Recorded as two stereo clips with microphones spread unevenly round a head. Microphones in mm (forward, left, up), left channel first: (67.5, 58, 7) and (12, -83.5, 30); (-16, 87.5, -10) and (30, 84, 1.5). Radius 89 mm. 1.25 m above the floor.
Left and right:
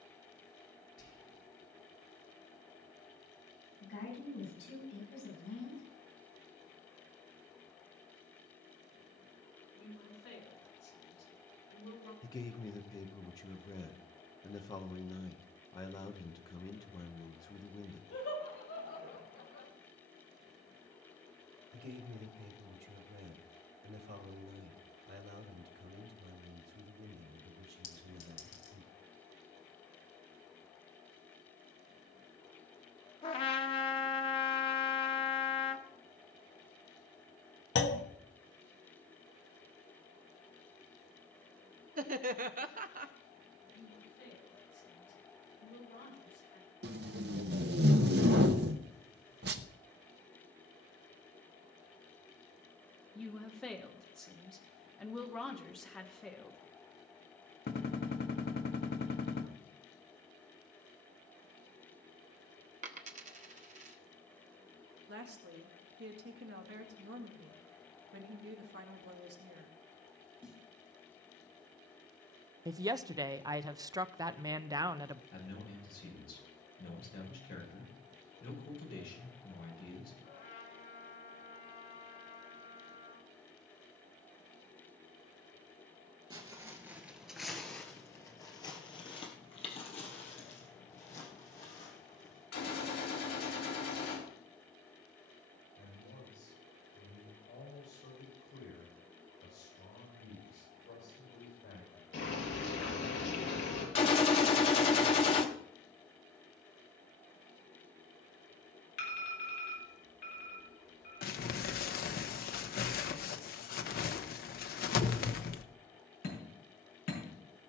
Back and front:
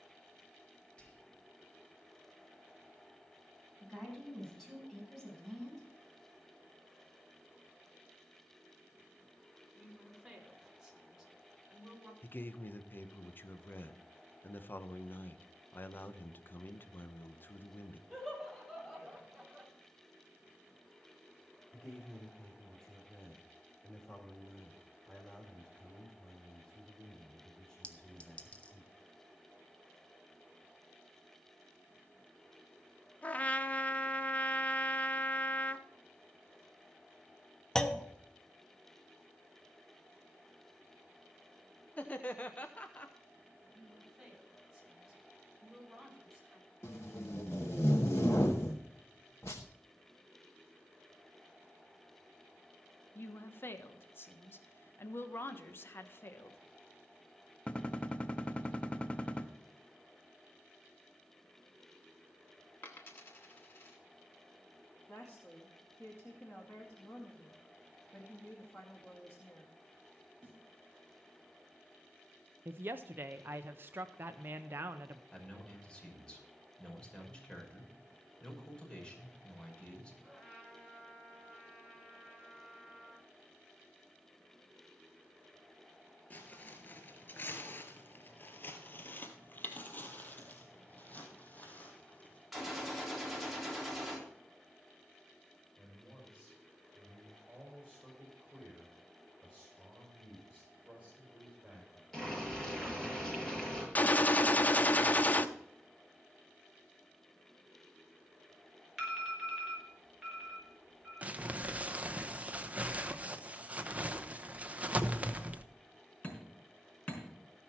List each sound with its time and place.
1.0 s whispering: 110° left, 5.5 m
3.8 s a woman speaking: 85° left, 8.5 m
9.8 s a woman speaking: 75° left, 4.5 m
12.2 s a man speaking: 135° left, 0.9 m
18.1 s laughter: 85° left, 7 m
21.7 s a man speaking: 100° right, 2 m
27.8 s a clink: 115° left, 1.7 m
33.2 s a trumpet: 120° left, 0.8 m
37.8 s a clunk: 95° left, 1.1 m
42.0 s laughter: 140° right, 0.7 m
43.7 s a woman speaking: 75° left, 6.5 m
46.8 s tape being pulled: 120° right, 0.7 m
53.1 s a woman speaking: 155° left, 1.2 m
57.7 s a gunshot: 105° left, 1.0 m
62.8 s a dropped coin: 125° right, 0.8 m
65.1 s a woman speaking: 115° right, 2 m
70.4 s a snare drum: 30° right, 1.3 m
72.7 s a woman speaking: 45° right, 0.5 m
75.3 s a man speaking: 105° left, 5.5 m
80.2 s a trumpet: 85° left, 6 m
86.3 s footsteps: 125° right, 1.4 m; by 92.4 s 120° left, 4 m
92.5 s a gunshot: 80° left, 3.5 m
95.8 s a man speaking: 70° left, 6 m
102.1 s boiling: 90° left, 7.5 m
104.0 s a gunshot: 125° left, 0.8 m
109.0 s an alarm: 80° left, 6 m
111.2 s crumpling: 60° left, 0.9 m
116.2 s hammering: 115° left, 5 m